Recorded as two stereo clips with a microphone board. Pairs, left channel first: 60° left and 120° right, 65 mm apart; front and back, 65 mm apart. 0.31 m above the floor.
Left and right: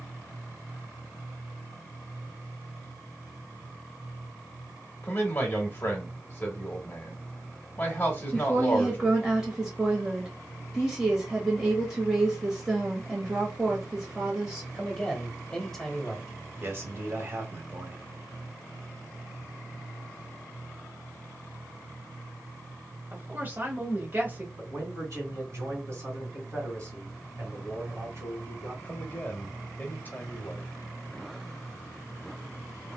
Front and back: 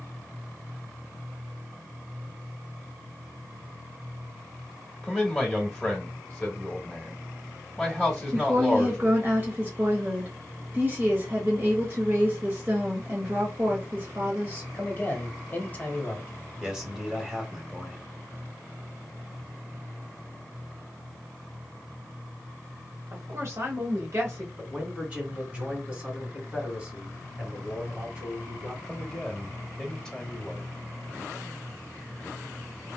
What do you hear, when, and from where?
5.0 s a man speaking: 75° left, 1.0 m
8.3 s a woman speaking: 170° left, 1.0 m
14.7 s a man speaking: 10° right, 1.3 m
16.6 s a man speaking: 105° right, 1.1 m
23.1 s a woman speaking: 170° right, 1.5 m
24.6 s a man speaking: 120° right, 2 m
28.8 s a man speaking: 75° left, 0.9 m